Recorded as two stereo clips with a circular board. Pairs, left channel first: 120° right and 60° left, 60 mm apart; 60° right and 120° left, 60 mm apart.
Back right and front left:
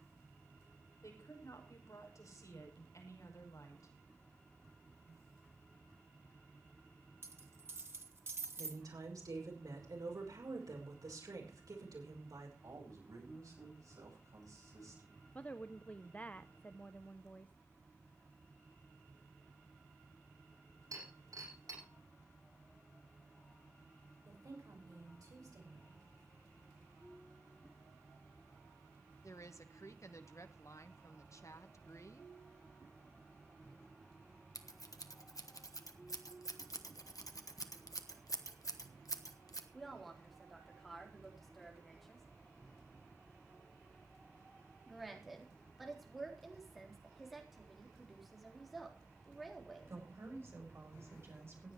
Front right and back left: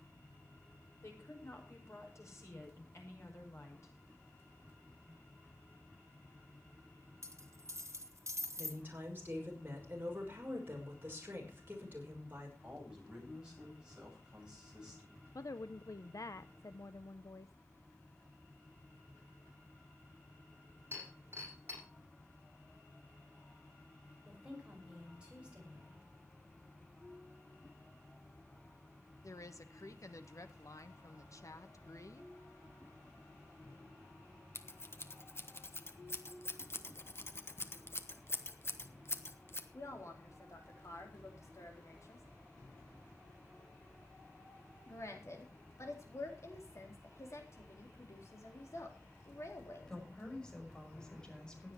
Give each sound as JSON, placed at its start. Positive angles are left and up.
{"t": 1.0, "sound": "a woman speaking", "azimuth_deg": -95, "distance_m": 5.5}
{"t": 7.2, "sound": "a dropped coin", "azimuth_deg": 95, "distance_m": 1.5}
{"t": 8.6, "sound": "a woman speaking", "azimuth_deg": 65, "distance_m": 6.0}
{"t": 12.6, "sound": "a man speaking", "azimuth_deg": 45, "distance_m": 10.0}
{"t": 15.3, "sound": "a woman speaking", "azimuth_deg": -55, "distance_m": 0.6}
{"t": 20.9, "sound": "breaking glass", "azimuth_deg": 65, "distance_m": 8.5}
{"t": 24.2, "sound": "a woman speaking", "azimuth_deg": 45, "distance_m": 6.5}
{"t": 29.2, "sound": "a woman speaking", "azimuth_deg": -85, "distance_m": 1.2}
{"t": 34.5, "sound": "scissors", "azimuth_deg": -110, "distance_m": 1.3}
{"t": 39.7, "sound": "a woman speaking", "azimuth_deg": -30, "distance_m": 4.0}
{"t": 44.9, "sound": "a woman speaking", "azimuth_deg": -30, "distance_m": 4.0}
{"t": 49.9, "sound": "a woman speaking", "azimuth_deg": 15, "distance_m": 5.5}